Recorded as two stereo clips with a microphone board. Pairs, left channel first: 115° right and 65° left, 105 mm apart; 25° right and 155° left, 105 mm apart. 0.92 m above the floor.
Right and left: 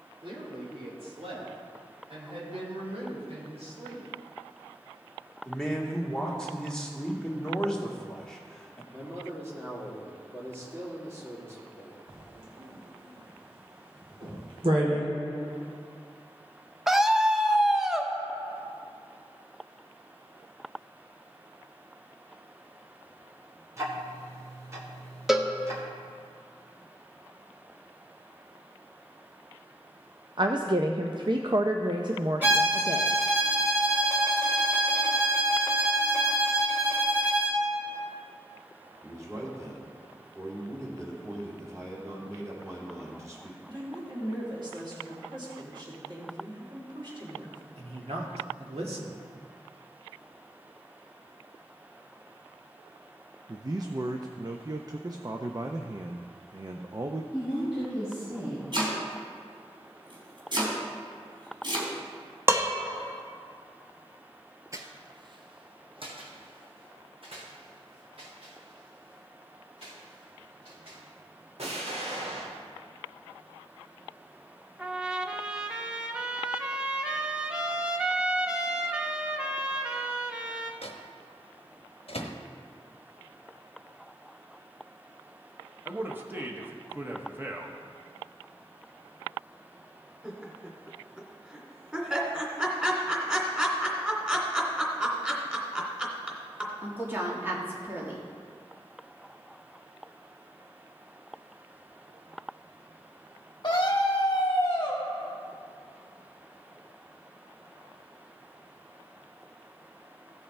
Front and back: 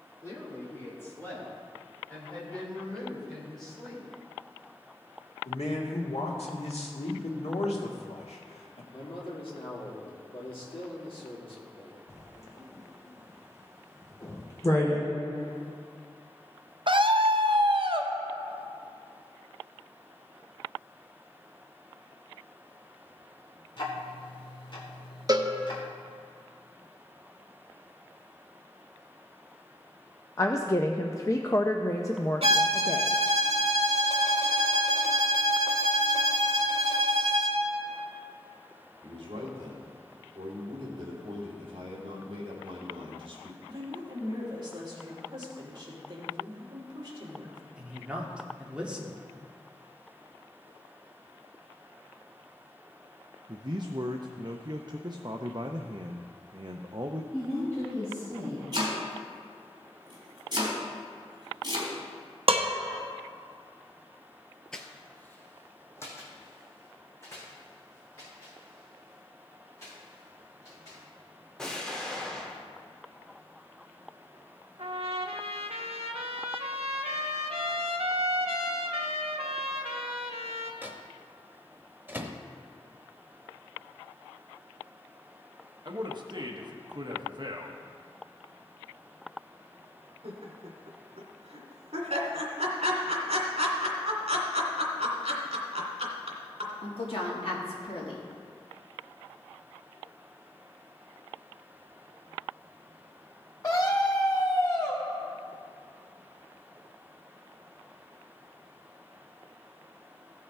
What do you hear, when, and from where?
0.2 s a woman speaking: 35° left, 3 m; by 4.1 s 65° left, 4 m
5.5 s a man speaking: 30° right, 1.7 m
8.9 s a man speaking: 5° left, 2.5 m
12.1 s writing: 40° left, 2 m
16.9 s a scream: 155° left, 0.5 m
23.8 s ticking: 10° left, 1.8 m
25.3 s a cowbell: 150° left, 0.9 m
30.4 s a woman speaking: 35° left, 0.5 m
32.4 s a violin: 140° left, 1.8 m
39.0 s a man speaking: 125° left, 3 m
43.7 s a woman speaking: 110° left, 3 m
47.8 s a man speaking: 75° left, 1.9 m
53.5 s a man speaking: 115° left, 0.5 m
57.3 s a woman speaking: 40° left, 4 m
58.7 s chopping: 110° left, 3.5 m
62.5 s dishes clattering: 135° left, 0.9 m
64.7 s footsteps: 55° left, 1.0 m; by 71.0 s 40° left, 9.5 m
71.6 s an explosion: 60° left, 1.5 m
74.8 s a trumpet: 150° left, 0.8 m
80.8 s a microwave: 130° right, 0.9 m
85.8 s a man speaking: 130° left, 1.3 m
90.2 s laughter: 150° left, 2.5 m
96.8 s a woman speaking: straight ahead, 2 m
103.6 s a scream: 75° right, 1.2 m